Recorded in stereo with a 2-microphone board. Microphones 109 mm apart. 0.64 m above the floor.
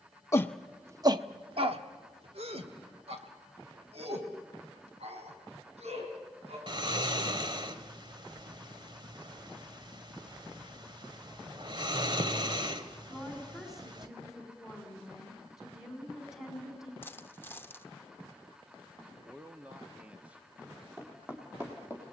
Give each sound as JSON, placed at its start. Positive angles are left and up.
{"t": 0.3, "sound": "a shout", "side_deg": 25, "distance_m": 0.7}
{"t": 6.7, "sound": "snoring", "side_deg": -45, "distance_m": 1.3}
{"t": 13.1, "sound": "a woman speaking", "side_deg": -5, "distance_m": 5.5}
{"t": 17.0, "sound": "a dropped coin", "side_deg": 20, "distance_m": 0.7}
{"t": 19.2, "sound": "a man speaking", "side_deg": -15, "distance_m": 0.8}
{"t": 20.6, "sound": "running footsteps", "side_deg": -10, "distance_m": 5.0}